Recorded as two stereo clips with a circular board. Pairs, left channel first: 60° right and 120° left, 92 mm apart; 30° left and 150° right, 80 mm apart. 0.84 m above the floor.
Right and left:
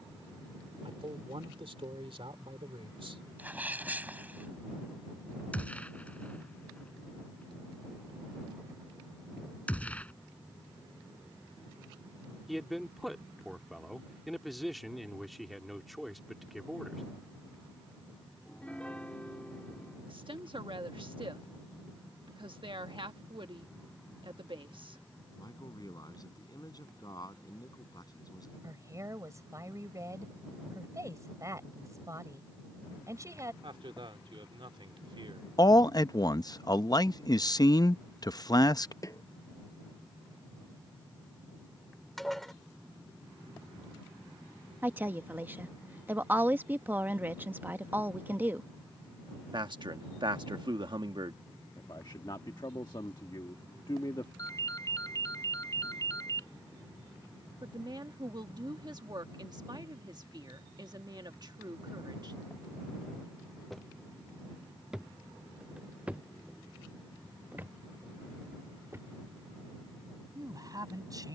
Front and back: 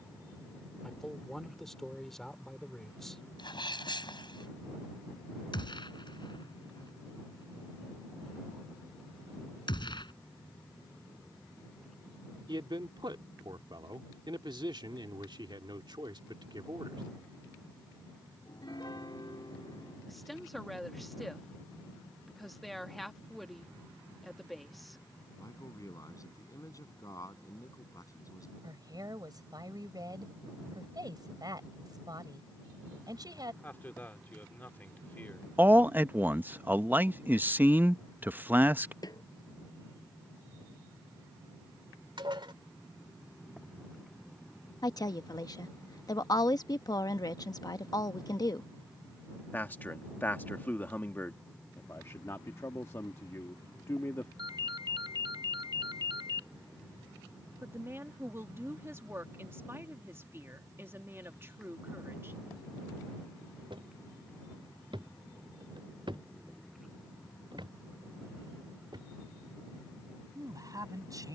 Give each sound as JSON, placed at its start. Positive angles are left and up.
{"t": 0.8, "sound": "a man speaking", "azimuth_deg": 115}
{"t": 3.4, "sound": "a sneeze", "azimuth_deg": 45}
{"t": 5.5, "sound": "a gunshot", "azimuth_deg": 15}
{"t": 12.5, "sound": "a man speaking", "azimuth_deg": -150}
{"t": 18.4, "sound": "a piano", "azimuth_deg": 15}
{"t": 20.1, "sound": "a woman speaking", "azimuth_deg": 120}
{"t": 25.4, "sound": "a man speaking", "azimuth_deg": -15}
{"t": 28.6, "sound": "a woman speaking", "azimuth_deg": 175}
{"t": 33.6, "sound": "a man speaking", "azimuth_deg": 95}
{"t": 35.6, "sound": "a man speaking", "azimuth_deg": -90}
{"t": 39.0, "sound": "a snare drum", "azimuth_deg": -5}
{"t": 42.2, "sound": "dishes clattering", "azimuth_deg": -150}
{"t": 44.8, "sound": "a woman speaking", "azimuth_deg": 55}
{"t": 49.5, "sound": "a man speaking", "azimuth_deg": 95}
{"t": 51.8, "sound": "a man speaking", "azimuth_deg": -25}
{"t": 54.4, "sound": "a ringtone", "azimuth_deg": -115}
{"t": 57.6, "sound": "a woman speaking", "azimuth_deg": 155}
{"t": 63.7, "sound": "footsteps", "azimuth_deg": -150}
{"t": 70.3, "sound": "a man speaking", "azimuth_deg": 170}